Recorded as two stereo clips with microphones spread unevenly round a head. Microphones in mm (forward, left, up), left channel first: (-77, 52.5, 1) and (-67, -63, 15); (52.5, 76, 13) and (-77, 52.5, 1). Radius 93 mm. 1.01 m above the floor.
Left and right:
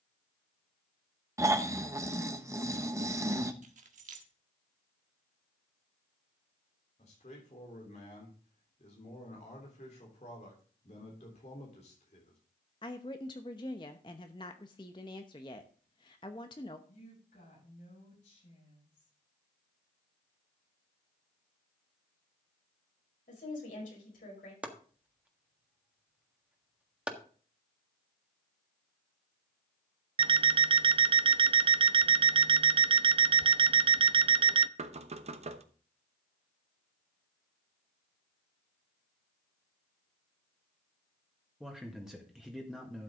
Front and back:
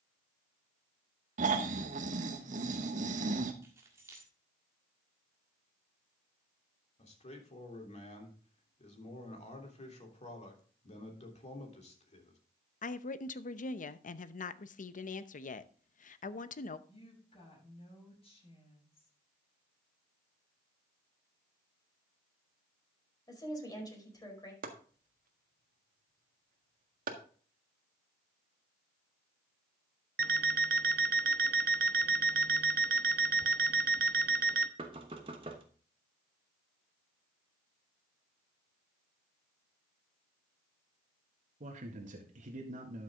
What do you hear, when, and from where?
1.4 s snoring: 150° right, 1.2 m
3.6 s keys jangling: 95° right, 1.4 m
7.0 s a man speaking: 45° left, 3.5 m
12.8 s a woman speaking: 35° left, 0.8 m
16.9 s a woman speaking: 55° left, 7.5 m
23.3 s a woman speaking: 70° left, 5 m
24.6 s chopping: 165° right, 1.6 m
30.2 s an alarm clock: 125° right, 0.5 m
34.8 s knocking: 115° right, 1.0 m
41.6 s a man speaking: 175° right, 1.8 m